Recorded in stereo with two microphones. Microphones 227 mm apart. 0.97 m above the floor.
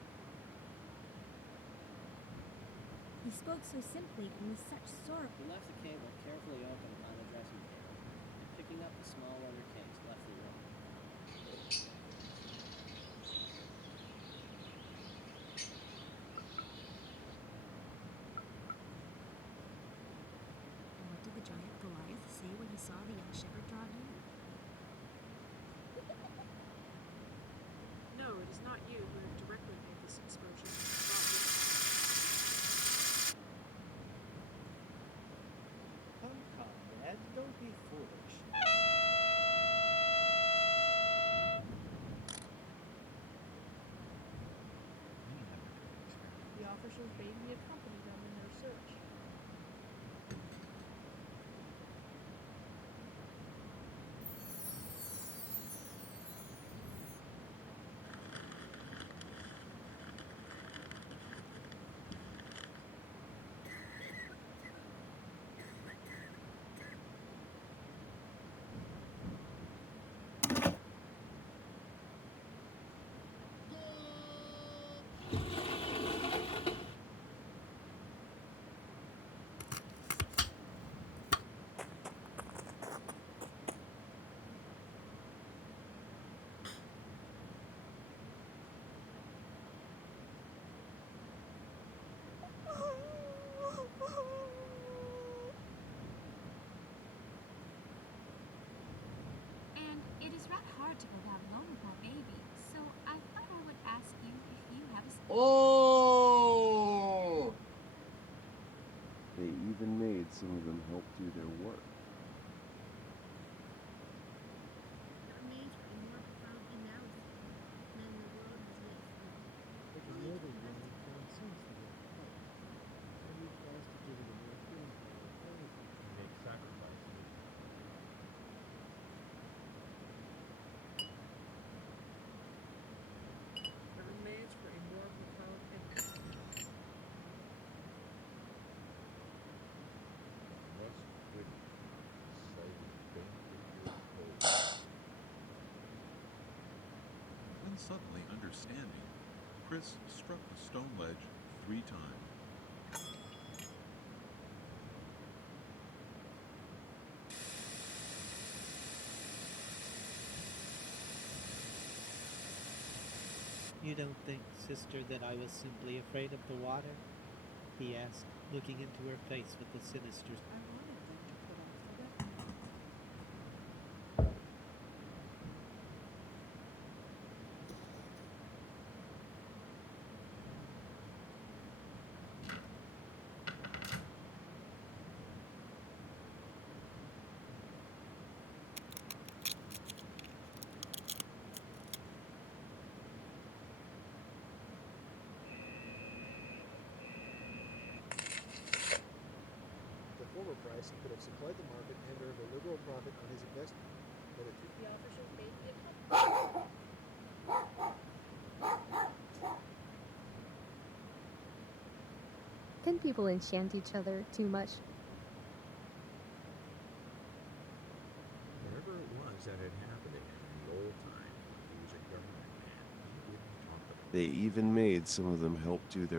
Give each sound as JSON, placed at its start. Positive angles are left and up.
{"t": 3.2, "sound": "a woman speaking", "side_deg": 50}
{"t": 5.4, "sound": "a man speaking", "side_deg": 40}
{"t": 11.3, "sound": "a bird", "side_deg": 40}
{"t": 16.4, "sound": "knocking", "side_deg": 25}
{"t": 21.0, "sound": "a woman speaking", "side_deg": 0}
{"t": 26.0, "sound": "a giggle", "side_deg": 40}
{"t": 28.1, "sound": "a woman speaking", "side_deg": -80}
{"t": 30.6, "sound": "a drill", "side_deg": -55}
{"t": 36.2, "sound": "a man speaking", "side_deg": -35}
{"t": 38.5, "sound": "a trumpet", "side_deg": 25}
{"t": 42.3, "sound": "a camera shutter", "side_deg": -15}
{"t": 45.2, "sound": "a man speaking", "side_deg": 35}
{"t": 46.5, "sound": "a woman speaking", "side_deg": -35}
{"t": 50.3, "sound": "a clunk", "side_deg": -65}
{"t": 54.2, "sound": "a chime", "side_deg": 85}
{"t": 58.0, "sound": "crumpling", "side_deg": 75}
{"t": 63.6, "sound": "a cough", "side_deg": 60}
{"t": 70.4, "sound": "a door slam", "side_deg": 10}
{"t": 73.7, "sound": "a shout", "side_deg": 20}
{"t": 75.1, "sound": "a sliding door", "side_deg": 25}
{"t": 79.6, "sound": "chopping", "side_deg": 75}
{"t": 81.8, "sound": "footsteps", "side_deg": 0}
{"t": 86.7, "sound": "a snare drum", "side_deg": 55}
{"t": 92.4, "sound": "crying", "side_deg": -10}
{"t": 99.8, "sound": "a woman speaking", "side_deg": 85}
{"t": 105.3, "sound": "a shout", "side_deg": -25}
{"t": 109.4, "sound": "a man speaking", "side_deg": 15}
{"t": 115.3, "sound": "a woman speaking", "side_deg": -60}
{"t": 119.9, "sound": "a man speaking", "side_deg": 35}
{"t": 126.0, "sound": "a man speaking", "side_deg": -70}
{"t": 131.0, "sound": "a clink", "side_deg": 30}
{"t": 134.0, "sound": "a woman speaking", "side_deg": -60}
{"t": 135.9, "sound": "a bell", "side_deg": 80}
{"t": 140.5, "sound": "a man speaking", "side_deg": -50}
{"t": 143.8, "sound": "a crack", "side_deg": -20}
{"t": 147.6, "sound": "a man speaking", "side_deg": 70}
{"t": 152.9, "sound": "a bell", "side_deg": 0}
{"t": 157.3, "sound": "a hiss", "side_deg": 50}
{"t": 163.8, "sound": "a man speaking", "side_deg": -30}
{"t": 170.5, "sound": "a woman speaking", "side_deg": -75}
{"t": 172.2, "sound": "a clunk", "side_deg": 10}
{"t": 174.2, "sound": "a thud", "side_deg": 20}
{"t": 177.6, "sound": "an explosion", "side_deg": 25}
{"t": 182.4, "sound": "a cupboard door", "side_deg": 80}
{"t": 188.8, "sound": "a crack", "side_deg": -25}
{"t": 195.4, "sound": "an alarm", "side_deg": 70}
{"t": 198.1, "sound": "tearing paper", "side_deg": 35}
{"t": 200.1, "sound": "a man speaking", "side_deg": 15}
{"t": 204.8, "sound": "a woman speaking", "side_deg": 40}
{"t": 206.1, "sound": "a dog barking", "side_deg": -25}
{"t": 212.8, "sound": "a woman speaking", "side_deg": -15}
{"t": 218.6, "sound": "a man speaking", "side_deg": -60}
{"t": 224.1, "sound": "a man speaking", "side_deg": 0}